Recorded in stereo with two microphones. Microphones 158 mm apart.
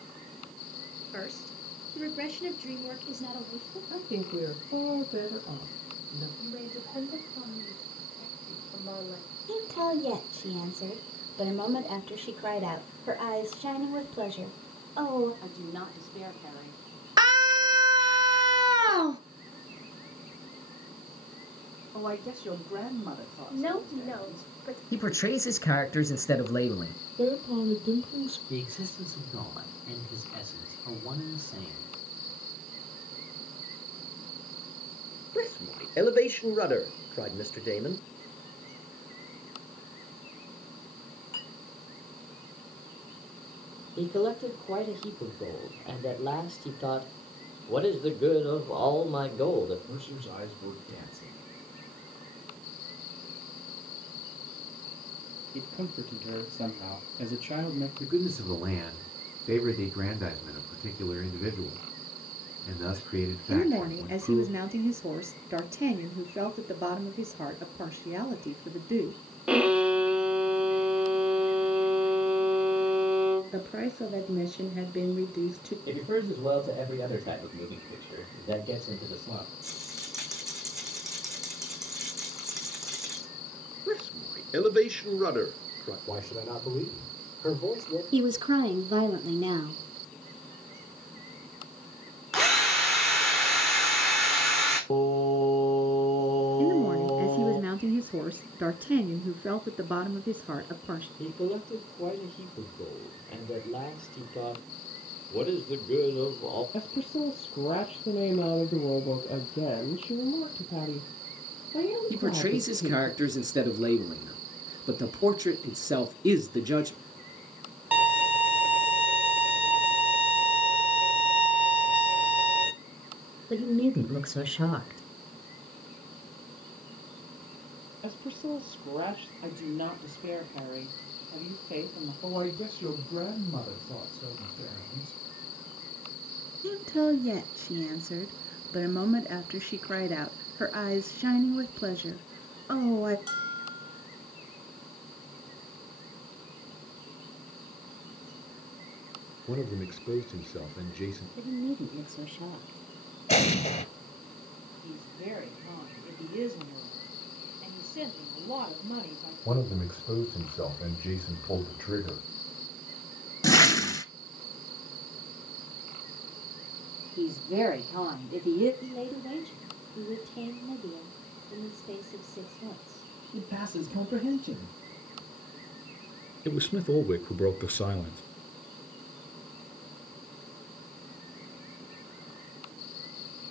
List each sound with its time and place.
1.1 s a woman speaking: 5° left (ahead or behind), 1.9 m; by 3.8 s 5° right (ahead or behind), 3 m
3.9 s a woman speaking: 65° right (ahead or behind), 4 m
6.4 s a woman speaking: 10° left (ahead or behind), 5.5 m
9.5 s a woman speaking: 40° right (ahead or behind), 3 m
15.4 s a woman speaking: centre (ahead or behind), 4.5 m
17.2 s a scream: 25° right (ahead or behind), 1.8 m
21.9 s a woman speaking: 10° right (ahead or behind), 5 m
23.5 s a woman speaking: 10° left (ahead or behind), 5.5 m
24.9 s a man speaking: 20° left (ahead or behind), 1.1 m
27.2 s a woman speaking: 40° right (ahead or behind), 2.5 m
28.5 s a man speaking: 10° right (ahead or behind), 6 m
35.4 s a man speaking: 10° left (ahead or behind), 1.5 m
41.3 s a clink: 20° left (ahead or behind), 5.5 m
44.0 s a man speaking: centre (ahead or behind), 3.5 m
49.9 s a man speaking: 35° right (ahead or behind), 4 m
55.5 s a man speaking: 50° right (ahead or behind), 2 m
58.0 s a man speaking: 15° right (ahead or behind), 5.5 m
63.5 s a woman speaking: 15° right (ahead or behind), 2 m
69.5 s a violin: 5° right (ahead or behind), 0.6 m
73.5 s a woman speaking: 5° right (ahead or behind), 1.6 m
75.9 s a man speaking: 25° right (ahead or behind), 3.5 m
79.6 s a rattle: centre (ahead or behind), 5 m
83.9 s a man speaking: 5° right (ahead or behind), 1.6 m
86.1 s a man speaking: centre (ahead or behind), 6.5 m
88.1 s a woman speaking: 30° right (ahead or behind), 1.3 m
92.3 s a drill: centre (ahead or behind), 3.5 m
94.9 s singing: 45° left (ahead or behind), 1.6 m
96.6 s a woman speaking: 10° right (ahead or behind), 1.1 m
101.2 s a man speaking: 5° left (ahead or behind), 2 m
106.7 s a woman speaking: 35° left (ahead or behind), 2.5 m
112.1 s a man speaking: 25° right (ahead or behind), 1.4 m
117.9 s a violin: 10° right (ahead or behind), 0.9 m
123.5 s a woman speaking: 5° right (ahead or behind), 1.2 m
128.0 s a woman speaking: 30° right (ahead or behind), 2.5 m
129.4 s a woman speaking: 60° right (ahead or behind), 3.5 m
132.2 s a woman speaking: 30° left (ahead or behind), 5.5 m
136.6 s a woman speaking: 15° right (ahead or behind), 1.1 m
143.3 s a bell: 25° right (ahead or behind), 1.4 m
149.5 s a man speaking: 5° left (ahead or behind), 1.5 m
151.4 s a woman speaking: 50° right (ahead or behind), 1.7 m
153.3 s an explosion: 45° left (ahead or behind), 0.8 m
154.8 s a woman speaking: 60° right (ahead or behind), 3 m
159.4 s a man speaking: 10° left (ahead or behind), 6 m
163.4 s a whoosh: 20° left (ahead or behind), 1.0 m
167.2 s a woman speaking: 65° right (ahead or behind), 4 m
168.8 s a woman speaking: centre (ahead or behind), 2.5 m
173.3 s a man speaking: 55° right (ahead or behind), 3.5 m
176.4 s a man speaking: 10° left (ahead or behind), 1.2 m